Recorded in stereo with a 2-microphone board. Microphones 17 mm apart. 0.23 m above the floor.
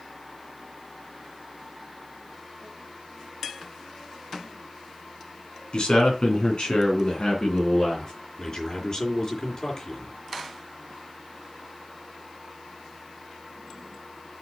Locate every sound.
5.7 s a man speaking: 55° left (ahead or behind), 2.5 m; by 8.1 s 45° left (ahead or behind), 3 m
8.4 s a man speaking: 35° left (ahead or behind), 3.5 m